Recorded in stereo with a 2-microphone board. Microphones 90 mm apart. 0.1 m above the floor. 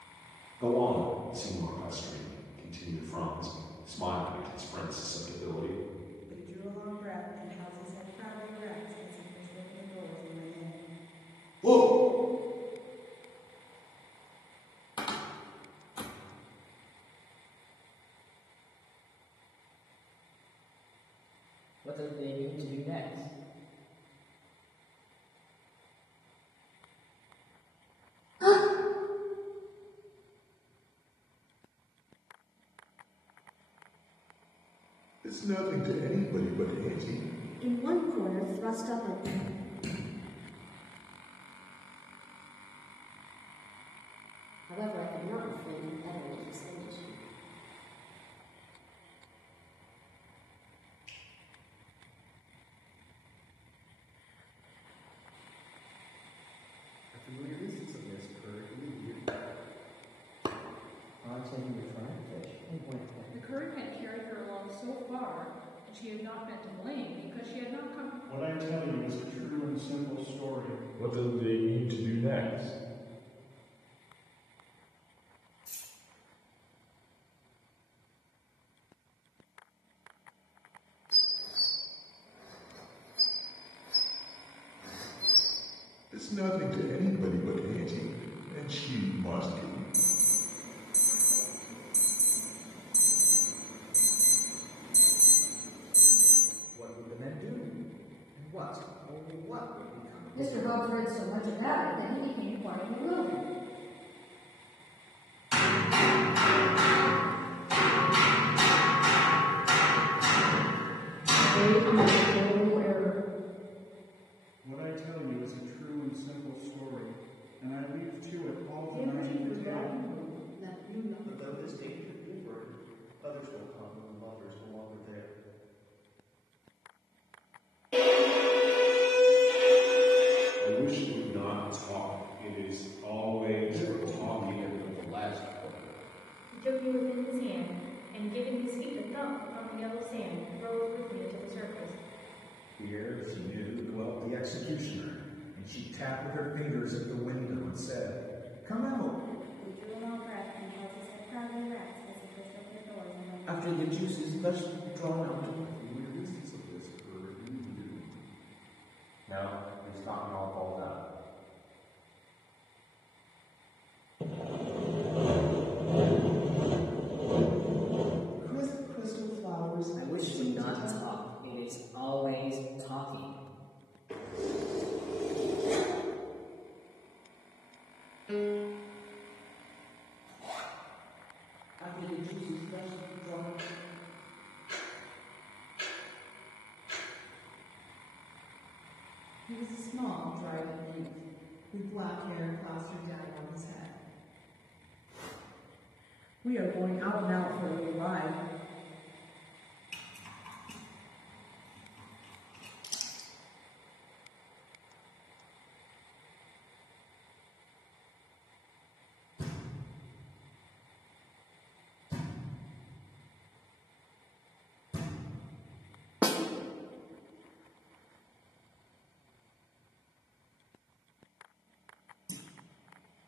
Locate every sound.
0.6 s a man speaking: 15° left (ahead or behind), 2 m
6.3 s a woman speaking: centre (ahead or behind), 1.9 m
11.6 s a shout: 55° left (ahead or behind), 2.5 m
15.0 s a cupboard door: 55° left (ahead or behind), 0.9 m
21.8 s a man speaking: 15° left (ahead or behind), 1.6 m
28.4 s a gasp: 65° left (ahead or behind), 1.1 m
35.2 s a man speaking: 25° right (ahead or behind), 1.2 m
37.6 s a woman speaking: 5° left (ahead or behind), 1.1 m
39.2 s dripping: 55° left (ahead or behind), 2.5 m
44.7 s a woman speaking: 40° right (ahead or behind), 1.5 m
51.1 s a finger snap: 30° left (ahead or behind), 1.9 m
57.1 s a man speaking: 15° right (ahead or behind), 1.1 m
59.3 s chopping: 65° right (ahead or behind), 0.6 m
61.2 s a man speaking: 10° right (ahead or behind), 2.5 m
63.3 s a woman speaking: centre (ahead or behind), 1.7 m
68.3 s a man speaking: 15° right (ahead or behind), 2.5 m
71.0 s a man speaking: 25° right (ahead or behind), 1.2 m
75.7 s a dropped coin: 35° left (ahead or behind), 2 m
81.1 s dishes clattering: 20° left (ahead or behind), 1.0 m
86.1 s a man speaking: 5° right (ahead or behind), 1.3 m
89.9 s an alarm: 40° left (ahead or behind), 2 m
96.8 s a man speaking: 35° right (ahead or behind), 1.4 m
100.3 s a woman speaking: 45° left (ahead or behind), 2 m
105.5 s hammering: 5° right (ahead or behind), 3 m
111.4 s a woman speaking: 10° right (ahead or behind), 1.8 m
114.6 s a man speaking: 35° right (ahead or behind), 1.3 m
118.9 s a woman speaking: 30° right (ahead or behind), 1.5 m
121.2 s a man speaking: 35° right (ahead or behind), 2.0 m
127.9 s a violin: 5° left (ahead or behind), 2.5 m
130.6 s a man speaking: 15° right (ahead or behind), 1.9 m
133.7 s a man speaking: 5° right (ahead or behind), 2 m
136.5 s a woman speaking: 20° left (ahead or behind), 1.9 m
142.8 s a man speaking: 35° left (ahead or behind), 1.9 m
149.6 s a woman speaking: 25° left (ahead or behind), 1.2 m
153.5 s a woman speaking: 20° left (ahead or behind), 1.4 m
155.6 s a man speaking: 30° left (ahead or behind), 1.9 m
159.3 s a man speaking: 45° left (ahead or behind), 2.5 m
164.2 s sawing: 15° right (ahead or behind), 1.0 m
168.3 s a woman speaking: 30° left (ahead or behind), 2.5 m
170.0 s a man speaking: 35° left (ahead or behind), 1.3 m
174.1 s keys jangling: 10° left (ahead or behind), 1.5 m
178.3 s a piano: 5° left (ahead or behind), 0.7 m
180.3 s a zipper: 10° left (ahead or behind), 1.7 m
181.8 s a woman speaking: 50° left (ahead or behind), 1.8 m
183.6 s ticking: 85° left, 2.5 m
189.5 s a woman speaking: 30° left (ahead or behind), 2.0 m
195.1 s a whoosh: 45° left (ahead or behind), 2.5 m
196.4 s a woman speaking: 20° left (ahead or behind), 1.1 m
199.9 s a rattle: 10° left (ahead or behind), 1.7 m
202.8 s crumpling: 55° left (ahead or behind), 0.8 m
209.4 s knocking: 40° left (ahead or behind), 2.5 m
216.2 s a snare drum: 15° right (ahead or behind), 0.8 m
222.3 s a clunk: 40° right (ahead or behind), 0.6 m